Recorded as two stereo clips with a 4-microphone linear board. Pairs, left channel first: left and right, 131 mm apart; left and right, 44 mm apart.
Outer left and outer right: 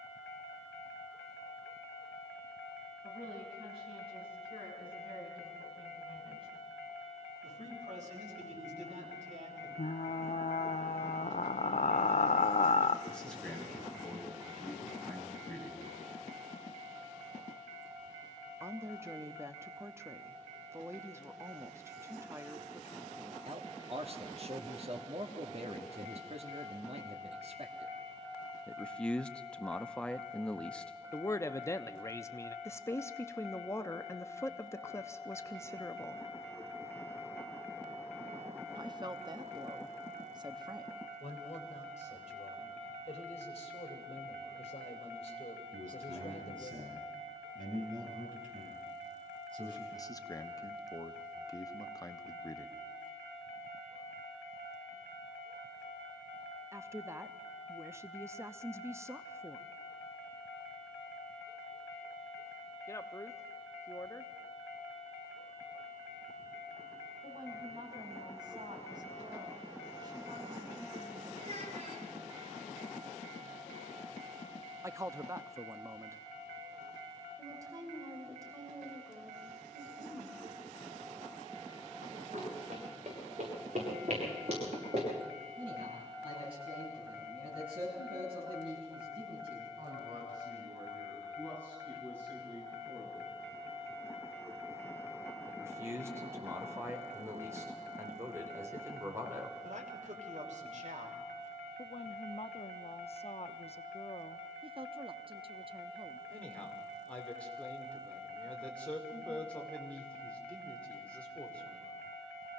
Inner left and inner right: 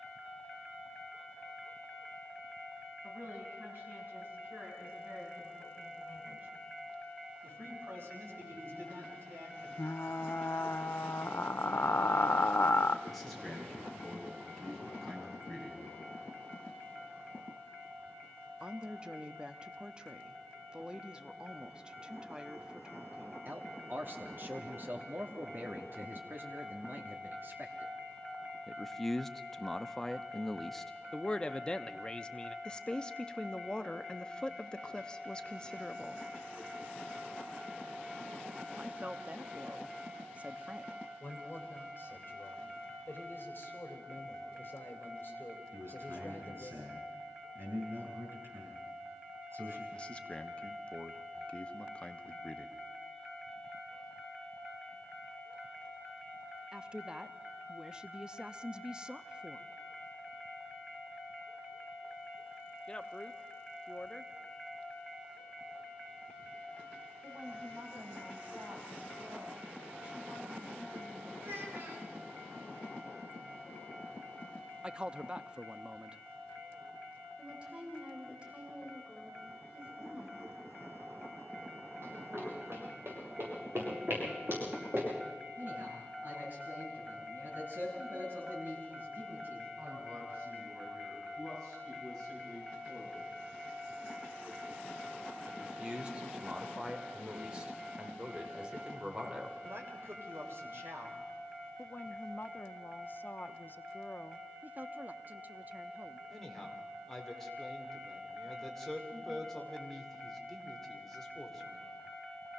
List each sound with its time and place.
3.0 s a woman speaking: 45° right (ahead or behind), 8.5 m; by 6.5 s 40° right (ahead or behind), 5.5 m
7.4 s a man speaking: 60° right (ahead or behind), 5.5 m
9.8 s frying: 75° left (ahead or behind), 0.6 m
13.1 s a man speaking: 5° left (ahead or behind), 4.5 m
18.6 s a woman speaking: 20° right (ahead or behind), 0.9 m
23.4 s a man speaking: 50° right (ahead or behind), 1.2 m
28.7 s a man speaking: 5° left (ahead or behind), 0.5 m
31.1 s a man speaking: 20° left (ahead or behind), 0.6 m
32.6 s a woman speaking: 20° left (ahead or behind), 0.8 m
38.8 s a woman speaking: 35° right (ahead or behind), 0.9 m
41.2 s a man speaking: 50° left (ahead or behind), 3 m
45.7 s a man speaking: 65° right (ahead or behind), 8.5 m
49.9 s a man speaking: 25° left (ahead or behind), 0.9 m
56.7 s a woman speaking: 20° right (ahead or behind), 0.6 m
62.9 s a woman speaking: 20° left (ahead or behind), 0.8 m
67.2 s a woman speaking: 30° right (ahead or behind), 4 m
71.4 s a child speaking: 50° right (ahead or behind), 4 m
74.8 s a man speaking: 25° right (ahead or behind), 0.5 m
77.4 s a woman speaking: 25° right (ahead or behind), 2.5 m
82.0 s running footsteps: 65° right (ahead or behind), 8.5 m; by 85.1 s 50° right (ahead or behind), 10 m
85.6 s a man speaking: 45° right (ahead or behind), 8 m
89.8 s a man speaking: 35° right (ahead or behind), 8 m
91.4 s a man speaking: 15° left (ahead or behind), 9.5 m
95.5 s a man speaking: 20° right (ahead or behind), 3 m
99.6 s a man speaking: 65° right (ahead or behind), 3 m
101.8 s a woman speaking: 50° left (ahead or behind), 0.7 m
104.6 s a woman speaking: 40° right (ahead or behind), 0.9 m
106.3 s a man speaking: 10° left (ahead or behind), 2.5 m